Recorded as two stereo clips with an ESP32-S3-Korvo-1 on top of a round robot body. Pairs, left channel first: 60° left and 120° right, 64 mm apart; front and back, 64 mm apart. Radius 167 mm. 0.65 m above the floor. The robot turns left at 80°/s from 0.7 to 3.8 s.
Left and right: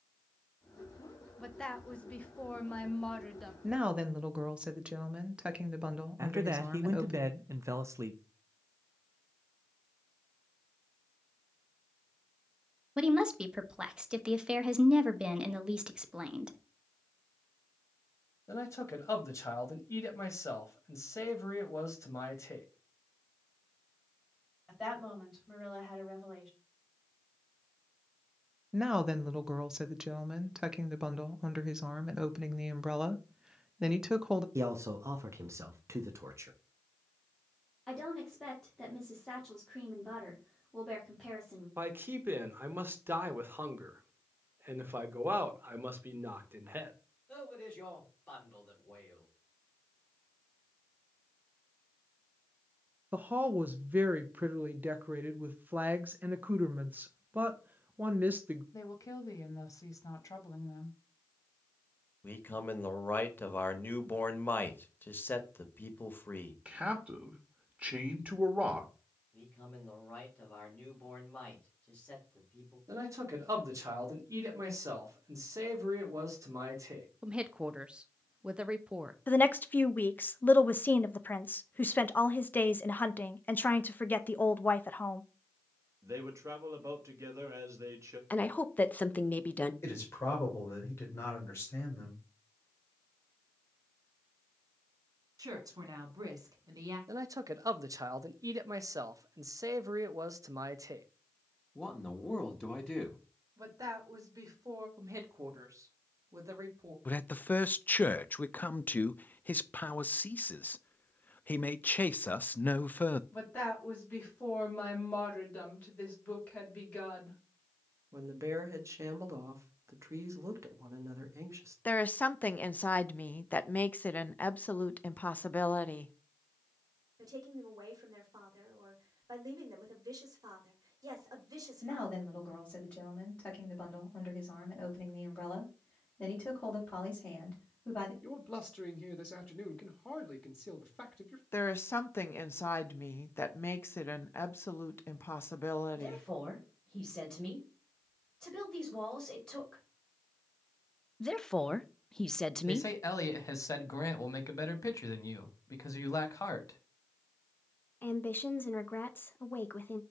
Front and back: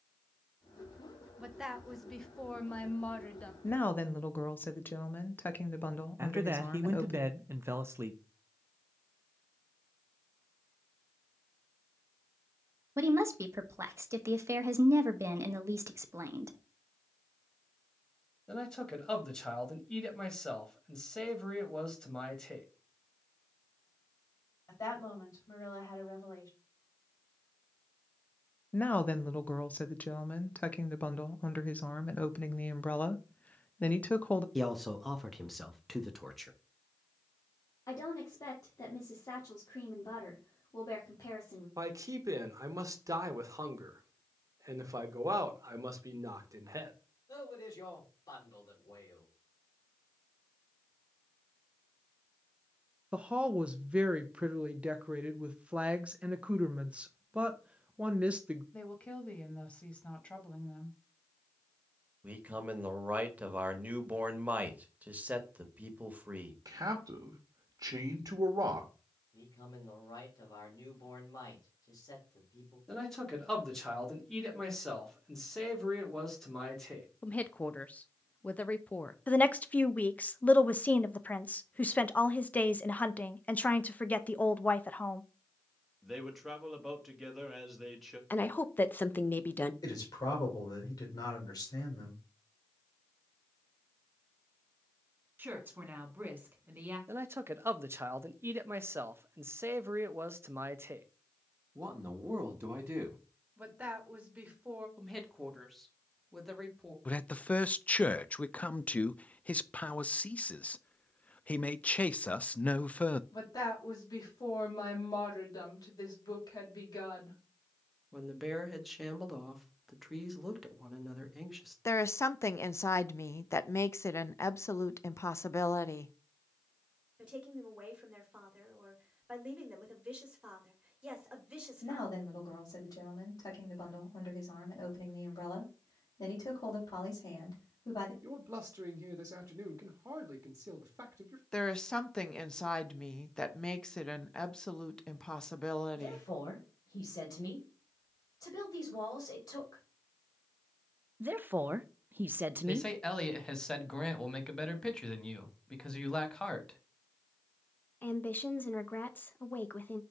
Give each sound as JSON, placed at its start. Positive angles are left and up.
{"t": 1.4, "sound": "a woman speaking", "azimuth_deg": 135, "distance_m": 1.1}
{"t": 3.6, "sound": "a woman speaking", "azimuth_deg": -40, "distance_m": 1.0}
{"t": 6.2, "sound": "a man speaking", "azimuth_deg": -140, "distance_m": 0.7}
{"t": 13.0, "sound": "a woman speaking", "azimuth_deg": 170, "distance_m": 1.0}
{"t": 18.5, "sound": "a man speaking", "azimuth_deg": 75, "distance_m": 1.4}
{"t": 24.7, "sound": "a woman speaking", "azimuth_deg": -30, "distance_m": 4.5}
{"t": 28.7, "sound": "a woman speaking", "azimuth_deg": -45, "distance_m": 0.8}
{"t": 34.5, "sound": "a man speaking", "azimuth_deg": -90, "distance_m": 0.9}
{"t": 37.9, "sound": "a woman speaking", "azimuth_deg": -25, "distance_m": 2.0}
{"t": 41.8, "sound": "a man speaking", "azimuth_deg": -170, "distance_m": 1.2}
{"t": 47.3, "sound": "a man speaking", "azimuth_deg": -10, "distance_m": 3.5}
{"t": 53.1, "sound": "a woman speaking", "azimuth_deg": -130, "distance_m": 0.8}
{"t": 58.7, "sound": "a woman speaking", "azimuth_deg": 70, "distance_m": 1.3}
{"t": 62.2, "sound": "a man speaking", "azimuth_deg": 115, "distance_m": 1.1}
{"t": 66.7, "sound": "a man speaking", "azimuth_deg": 165, "distance_m": 1.2}
{"t": 69.3, "sound": "a man speaking", "azimuth_deg": -10, "distance_m": 3.0}
{"t": 72.9, "sound": "a man speaking", "azimuth_deg": -80, "distance_m": 1.8}
{"t": 77.2, "sound": "a woman speaking", "azimuth_deg": -55, "distance_m": 0.6}
{"t": 79.3, "sound": "a woman speaking", "azimuth_deg": 40, "distance_m": 0.7}
{"t": 86.0, "sound": "a man speaking", "azimuth_deg": -90, "distance_m": 1.9}
{"t": 88.3, "sound": "a woman speaking", "azimuth_deg": 25, "distance_m": 0.7}
{"t": 89.8, "sound": "a man speaking", "azimuth_deg": 10, "distance_m": 3.0}
{"t": 95.4, "sound": "a woman speaking", "azimuth_deg": -120, "distance_m": 2.5}
{"t": 97.1, "sound": "a man speaking", "azimuth_deg": -130, "distance_m": 0.8}
{"t": 101.8, "sound": "a man speaking", "azimuth_deg": 135, "distance_m": 1.2}
{"t": 103.6, "sound": "a woman speaking", "azimuth_deg": -110, "distance_m": 2.0}
{"t": 105.0, "sound": "a woman speaking", "azimuth_deg": -85, "distance_m": 1.4}
{"t": 107.0, "sound": "a man speaking", "azimuth_deg": 40, "distance_m": 0.5}
{"t": 113.3, "sound": "a woman speaking", "azimuth_deg": -5, "distance_m": 3.5}
{"t": 118.1, "sound": "a woman speaking", "azimuth_deg": -90, "distance_m": 1.5}
{"t": 121.8, "sound": "a woman speaking", "azimuth_deg": 10, "distance_m": 0.6}
{"t": 127.2, "sound": "a woman speaking", "azimuth_deg": -105, "distance_m": 2.5}
{"t": 131.8, "sound": "a woman speaking", "azimuth_deg": -10, "distance_m": 3.5}
{"t": 138.2, "sound": "a man speaking", "azimuth_deg": 135, "distance_m": 1.2}
{"t": 141.5, "sound": "a woman speaking", "azimuth_deg": 75, "distance_m": 0.8}
{"t": 145.9, "sound": "a woman speaking", "azimuth_deg": -20, "distance_m": 3.0}
{"t": 151.2, "sound": "a woman speaking", "azimuth_deg": 140, "distance_m": 0.6}
{"t": 152.7, "sound": "a man speaking", "azimuth_deg": 80, "distance_m": 1.3}
{"t": 158.0, "sound": "a woman speaking", "azimuth_deg": 35, "distance_m": 0.8}